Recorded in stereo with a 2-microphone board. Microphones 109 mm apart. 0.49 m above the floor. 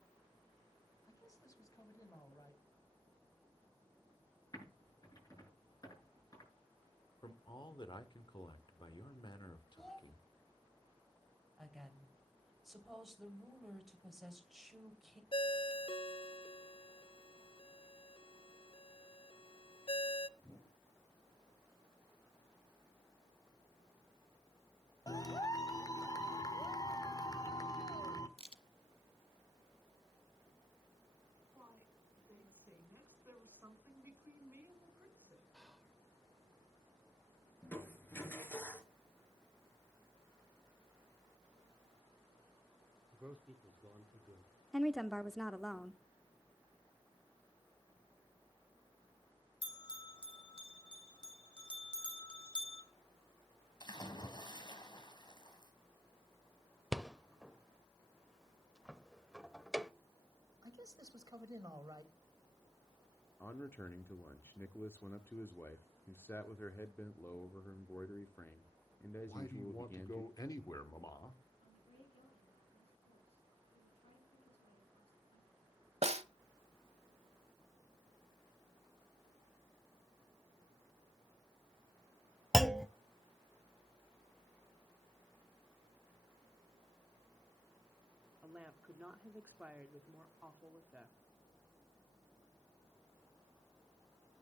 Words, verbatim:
I guess this was covered in all right. From all that I can collect by your manner of talking. Again, suppose the ruler to possess true king... Grosbeak was gone for good. Henry Dunbar was not alone. I guess this was covered in all right. On returning to lunch, Nicholas went up to his wife, who sat with her head bent low over her embroidery frame, and as Why usual do you want to go to... anywhere, Mama? Lamp could not have expired with more awful effect.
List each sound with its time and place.
1.0 s a man speaking: 30° left (ahead or behind), 3 m
4.5 s typing on a keyboard: 35° left (ahead or behind), 7.5 m
7.2 s a man speaking: 45° left (ahead or behind), 1.2 m
9.8 s a child speaking: centre (ahead or behind), 2.5 m
11.6 s a woman speaking: centre (ahead or behind), 3 m
15.3 s a ringtone: 50° left (ahead or behind), 0.5 m
20.4 s a whoosh: 40° left (ahead or behind), 8.5 m
25.1 s a clap: 35° left (ahead or behind), 1.2 m
28.4 s a crack: 65° right (ahead or behind), 1.4 m
31.5 s a woman speaking: 15° right (ahead or behind), 4 m
35.5 s whispering: 5° left (ahead or behind), 1.7 m
37.6 s crushing: 20° left (ahead or behind), 3.5 m
43.1 s a man speaking: 15° right (ahead or behind), 1.2 m
44.7 s a woman speaking: centre (ahead or behind), 0.7 m
49.6 s a bell: 50° left (ahead or behind), 3 m
53.8 s a splash: 40° left (ahead or behind), 1.7 m
56.9 s a rattle: centre (ahead or behind), 0.6 m
60.6 s a man speaking: 35° right (ahead or behind), 2 m
63.4 s a man speaking: 20° left (ahead or behind), 0.9 m
69.3 s a man speaking: 35° left (ahead or behind), 1.0 m
71.6 s a woman speaking: 65° left (ahead or behind), 6 m
76.0 s a snare drum: 70° right (ahead or behind), 0.9 m
82.5 s a clunk: 5° right (ahead or behind), 0.5 m
88.4 s a woman speaking: 15° right (ahead or behind), 1.0 m